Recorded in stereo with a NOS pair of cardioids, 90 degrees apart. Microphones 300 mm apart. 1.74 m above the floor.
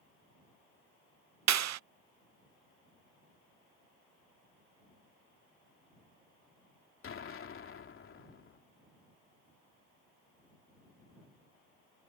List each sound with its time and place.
1.5 s a clap: 65° right
7.0 s an explosion: 45° left